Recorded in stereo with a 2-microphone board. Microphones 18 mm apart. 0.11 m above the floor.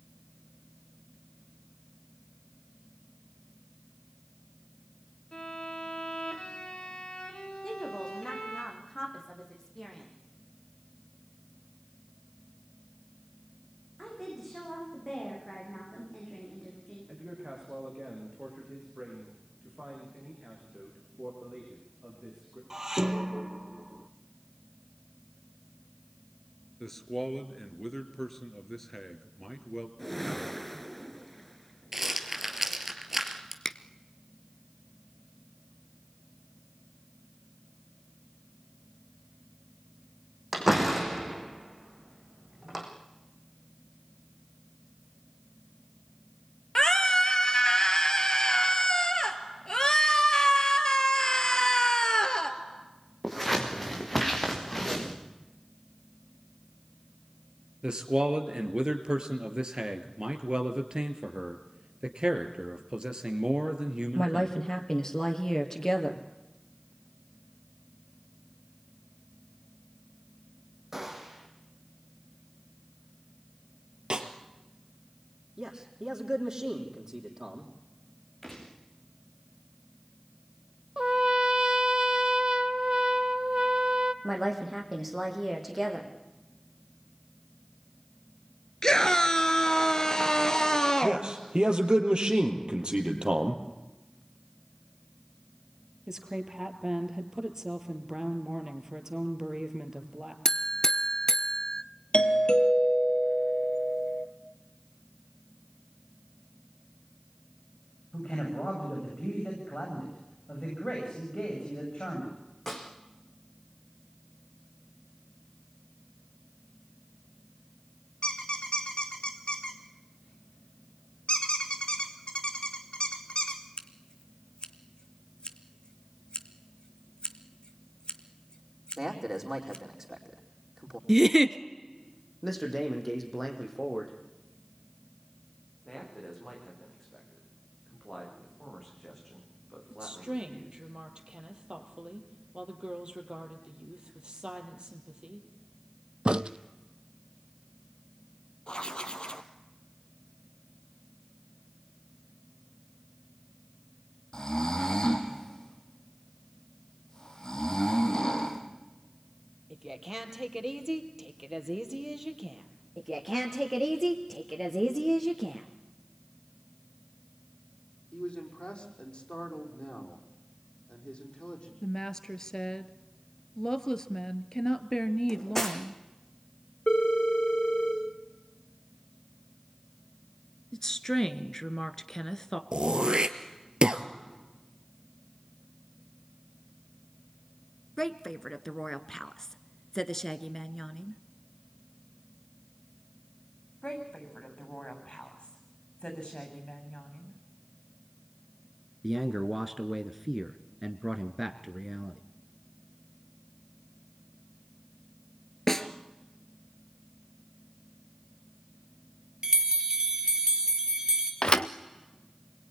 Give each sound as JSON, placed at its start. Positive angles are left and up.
{"t": 5.3, "sound": "a violin", "side_deg": 55, "distance_m": 6.5}
{"t": 7.6, "sound": "a woman speaking", "side_deg": 30, "distance_m": 6.5}
{"t": 14.0, "sound": "a woman speaking", "side_deg": 10, "distance_m": 9.0}
{"t": 17.1, "sound": "a man speaking", "side_deg": -30, "distance_m": 6.5}
{"t": 22.7, "sound": "dishes clattering", "side_deg": -30, "distance_m": 1.8}
{"t": 26.8, "sound": "a man speaking", "side_deg": 15, "distance_m": 2.0}
{"t": 30.0, "sound": "a whoosh", "side_deg": 10, "distance_m": 1.6}
{"t": 31.9, "sound": "a rattle", "side_deg": -10, "distance_m": 2.5}
{"t": 33.6, "sound": "a finger snap", "side_deg": 30, "distance_m": 1.2}
{"t": 40.5, "sound": "a door slam", "side_deg": -5, "distance_m": 5.0}
{"t": 46.8, "sound": "a scream", "side_deg": 40, "distance_m": 2.5}
{"t": 53.2, "sound": "scissors", "side_deg": 10, "distance_m": 5.5}
{"t": 57.8, "sound": "a man speaking", "side_deg": -50, "distance_m": 2.5}
{"t": 64.2, "sound": "a woman speaking", "side_deg": 30, "distance_m": 2.5}
{"t": 70.9, "sound": "a gunshot", "side_deg": -15, "distance_m": 4.0}
{"t": 74.1, "sound": "a snare drum", "side_deg": -55, "distance_m": 2.5}
{"t": 75.6, "sound": "a man speaking", "side_deg": -40, "distance_m": 4.5}
{"t": 78.4, "sound": "a gunshot", "side_deg": 15, "distance_m": 7.0}
{"t": 81.0, "sound": "a trumpet", "side_deg": -50, "distance_m": 0.8}
{"t": 84.2, "sound": "a woman speaking", "side_deg": -5, "distance_m": 5.0}
{"t": 88.8, "sound": "a scream", "side_deg": 40, "distance_m": 1.4}
{"t": 91.0, "sound": "a man speaking", "side_deg": -60, "distance_m": 3.5}
{"t": 96.1, "sound": "a woman speaking", "side_deg": -30, "distance_m": 3.0}
{"t": 100.5, "sound": "a buzzer", "side_deg": 40, "distance_m": 1.0}
{"t": 102.1, "sound": "a doorbell", "side_deg": 60, "distance_m": 3.0}
{"t": 108.1, "sound": "a man speaking", "side_deg": 75, "distance_m": 9.0}
{"t": 112.7, "sound": "a snare drum", "side_deg": 20, "distance_m": 6.0}
{"t": 118.2, "sound": "a squeak", "side_deg": 80, "distance_m": 4.0}
{"t": 123.8, "sound": "scissors", "side_deg": 65, "distance_m": 1.5}
{"t": 129.0, "sound": "a man speaking", "side_deg": -30, "distance_m": 4.5}
{"t": 131.1, "sound": "a giggle", "side_deg": -15, "distance_m": 0.9}
{"t": 132.4, "sound": "a man speaking", "side_deg": 15, "distance_m": 4.5}
{"t": 135.8, "sound": "a man speaking", "side_deg": 20, "distance_m": 9.5}
{"t": 139.9, "sound": "a woman speaking", "side_deg": -65, "distance_m": 4.0}
{"t": 146.2, "sound": "a crack", "side_deg": -70, "distance_m": 0.7}
{"t": 148.7, "sound": "writing", "side_deg": 65, "distance_m": 2.0}
{"t": 154.3, "sound": "snoring", "side_deg": 40, "distance_m": 4.5}
{"t": 159.7, "sound": "a woman speaking", "side_deg": -20, "distance_m": 3.0}
{"t": 163.0, "sound": "a woman speaking", "side_deg": -10, "distance_m": 2.0}
{"t": 168.1, "sound": "a man speaking", "side_deg": 75, "distance_m": 6.0}
{"t": 171.8, "sound": "a woman speaking", "side_deg": 35, "distance_m": 1.5}
{"t": 175.3, "sound": "cutlery clinking", "side_deg": 25, "distance_m": 3.5}
{"t": 176.9, "sound": "a phone ringing", "side_deg": 80, "distance_m": 7.0}
{"t": 180.7, "sound": "a woman speaking", "side_deg": 30, "distance_m": 1.3}
{"t": 182.7, "sound": "throat clearing", "side_deg": -55, "distance_m": 1.5}
{"t": 188.0, "sound": "a woman speaking", "side_deg": 30, "distance_m": 1.2}
{"t": 193.8, "sound": "a woman speaking", "side_deg": 80, "distance_m": 7.0}
{"t": 199.0, "sound": "a man speaking", "side_deg": -5, "distance_m": 1.3}
{"t": 205.7, "sound": "a snare drum", "side_deg": 25, "distance_m": 1.7}
{"t": 209.4, "sound": "a bell", "side_deg": -40, "distance_m": 3.0}
{"t": 211.4, "sound": "a thud", "side_deg": 50, "distance_m": 1.2}